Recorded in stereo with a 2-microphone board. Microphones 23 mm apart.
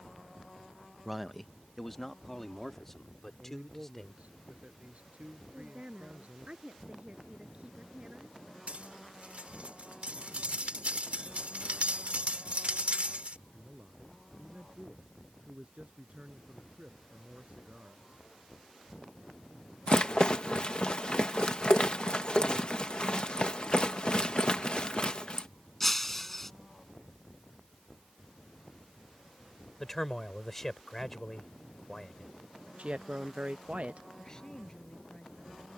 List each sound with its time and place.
1.1 s a man speaking: 5° right (ahead or behind); by 4.2 s 15° left (ahead or behind)
3.4 s a man speaking: 85° right
5.5 s a woman speaking: 65° right (ahead or behind)
8.7 s cutlery clinking: 70° right (ahead or behind)
13.5 s a man speaking: 80° right
19.9 s a rattle: 45° left (ahead or behind)
25.8 s breaking glass: 15° left (ahead or behind)
29.8 s a man speaking: 15° left (ahead or behind)
32.8 s a woman speaking: 60° right (ahead or behind)
34.2 s a woman speaking: 25° left (ahead or behind)